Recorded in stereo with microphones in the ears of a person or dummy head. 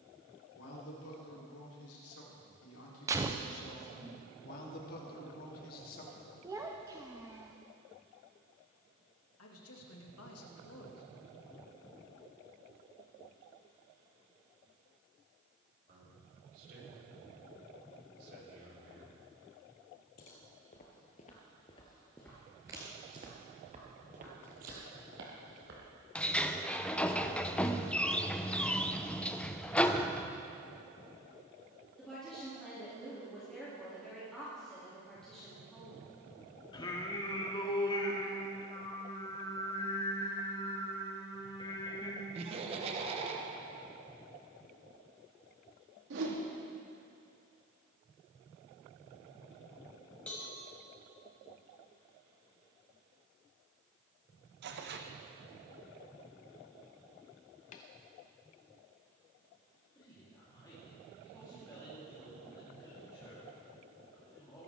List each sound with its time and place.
0.6 s a man speaking: 85° left, 3.5 m
3.1 s a gunshot: 20° right (ahead or behind), 0.7 m
4.4 s a man speaking: 55° left (ahead or behind), 2 m
6.4 s a child speaking: 10° right (ahead or behind), 0.7 m
9.4 s a man speaking: 85° left, 2 m
15.9 s a man speaking: 60° right (ahead or behind), 5 m
20.2 s footsteps: 45° left (ahead or behind), 1.9 m; by 25.8 s 60° right (ahead or behind), 2.5 m
26.1 s a sliding door: 5° left (ahead or behind), 0.6 m
32.0 s a woman speaking: centre (ahead or behind), 2.5 m
36.7 s singing: 20° left (ahead or behind), 1.3 m
42.4 s laughter: 35° right (ahead or behind), 1.4 m
46.1 s a whoosh: 70° right (ahead or behind), 1.7 m
50.3 s a cowbell: 5° left (ahead or behind), 1.2 m
54.6 s tearing paper: 55° right (ahead or behind), 0.9 m
57.7 s tapping: 40° left (ahead or behind), 0.8 m
60.0 s a man speaking: 20° left (ahead or behind), 3.5 m